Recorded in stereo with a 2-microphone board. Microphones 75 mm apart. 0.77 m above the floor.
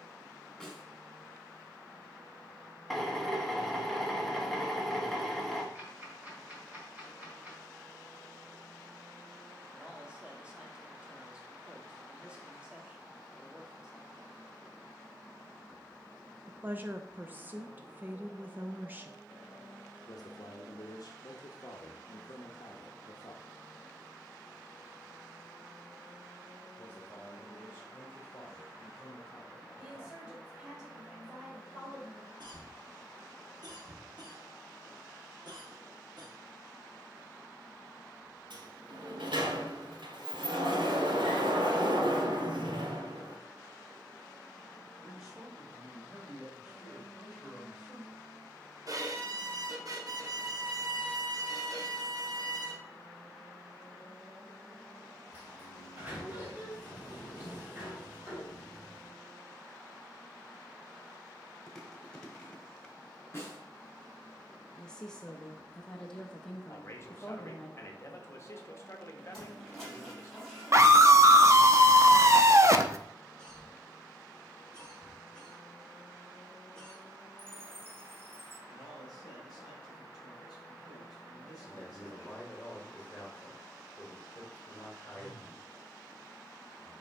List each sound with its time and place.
0.6 s a snare drum: 5° left (ahead or behind), 2 m
2.9 s a drill: 5° left (ahead or behind), 1.1 m
5.8 s ticking: 15° right (ahead or behind), 2 m
9.7 s a man speaking: 15° right (ahead or behind), 1.8 m
16.5 s a woman speaking: 25° right (ahead or behind), 0.5 m
20.1 s a man speaking: 45° left (ahead or behind), 0.8 m
26.8 s a man speaking: 20° left (ahead or behind), 3 m
29.8 s a woman speaking: centre (ahead or behind), 4.5 m
32.4 s a cough: 70° right (ahead or behind), 1.3 m
38.5 s a sliding door: 85° right, 1.2 m
45.0 s a man speaking: centre (ahead or behind), 4.5 m
48.9 s a violin: 50° right (ahead or behind), 1.2 m
55.3 s a sliding door: 15° right (ahead or behind), 2.5 m
61.7 s chewing: 10° left (ahead or behind), 1.3 m
63.3 s a snare drum: 30° left (ahead or behind), 3 m
64.8 s a woman speaking: 10° left (ahead or behind), 0.7 m
66.7 s a man speaking: 35° left (ahead or behind), 1.1 m
69.3 s a toilet flushing: 5° left (ahead or behind), 4 m
70.7 s a scream: 40° right (ahead or behind), 0.7 m
73.4 s a cough: 15° left (ahead or behind), 3 m
77.4 s a chime: 30° right (ahead or behind), 0.6 m
78.7 s a man speaking: centre (ahead or behind), 3 m
81.7 s a man speaking: 20° left (ahead or behind), 3 m
85.2 s a man speaking: 60° right (ahead or behind), 3 m